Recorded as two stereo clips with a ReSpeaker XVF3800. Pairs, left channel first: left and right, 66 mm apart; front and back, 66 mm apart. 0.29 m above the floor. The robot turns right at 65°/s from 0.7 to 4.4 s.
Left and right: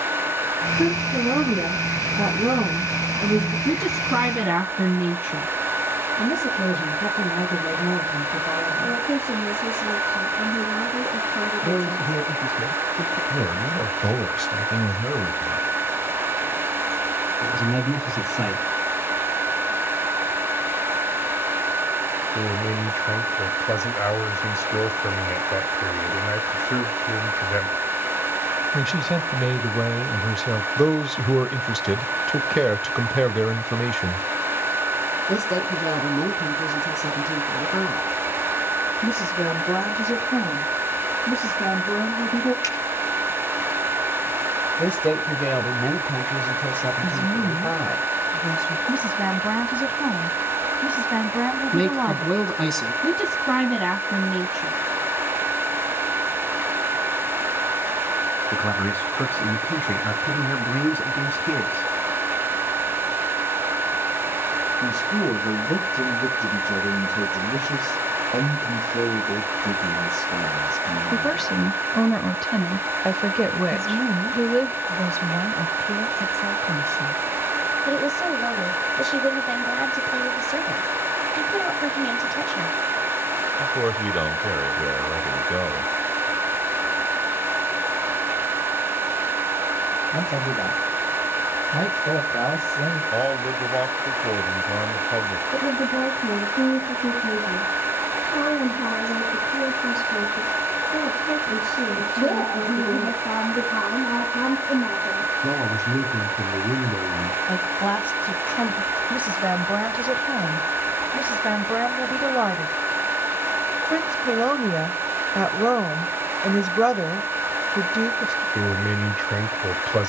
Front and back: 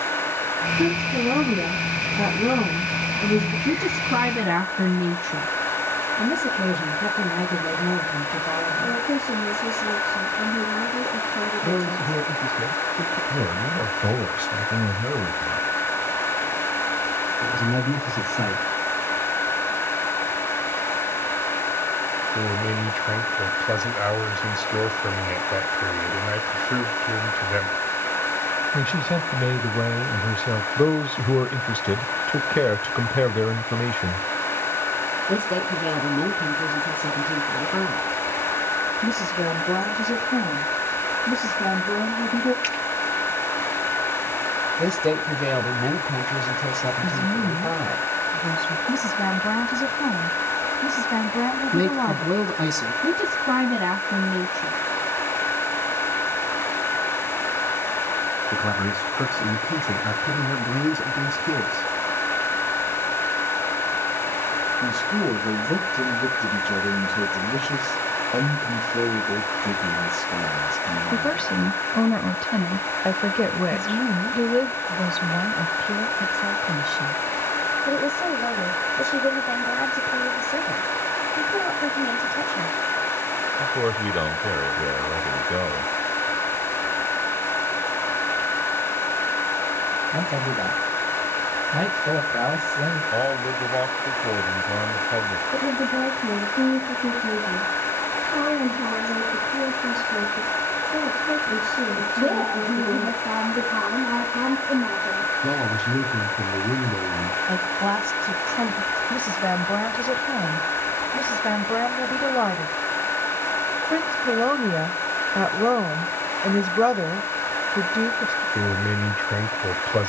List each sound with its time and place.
0.8 s a woman speaking: straight behind, 6.5 m; by 3.5 s straight ahead, 6.5 m
3.6 s a woman speaking: 160° left, 2.5 m; by 5.5 s 150° right, 2.5 m
6.2 s a woman speaking: 90° left, 6.5 m
8.8 s a woman speaking: 35° left, 6.5 m
11.6 s a man speaking: 80° left, 2.5 m
13.3 s a man speaking: 165° left, 1.4 m
17.4 s a man speaking: 10° right, 3 m
22.4 s a man speaking: 105° left, 1.1 m
28.7 s a man speaking: 15° right, 0.9 m
30.8 s a man speaking: 15° right, 0.9 m
35.3 s a woman speaking: 60° left, 3 m
39.0 s a woman speaking: 40° left, 6 m
42.6 s a finger snap: 60° left, 6 m
44.8 s a woman speaking: 65° left, 1.6 m
47.0 s a woman speaking: 75° left, 1.8 m
48.9 s a woman speaking: 25° right, 2 m
51.7 s a man speaking: 170° left, 3.5 m
53.0 s a woman speaking: 175° right, 2 m
58.5 s a man speaking: 30° left, 2 m
64.8 s a man speaking: 90° left, 6.5 m
71.1 s a woman speaking: 10° left, 0.9 m
73.7 s a woman speaking: 105° right, 1.3 m
77.8 s a woman speaking: 5° right, 2 m
83.6 s a man speaking: 140° right, 1.0 m
90.1 s a man speaking: 100° left, 5 m
93.1 s a man speaking: 25° left, 1.0 m
95.5 s a woman speaking: 80° left, 6.5 m
102.2 s a woman speaking: 110° left, 8 m
105.4 s a man speaking: 75° right, 2 m
107.5 s a woman speaking: 145° left, 1.7 m
109.1 s a woman speaking: 45° right, 1.7 m
113.9 s a woman speaking: 145° right, 0.9 m
118.5 s a man speaking: 25° right, 1.2 m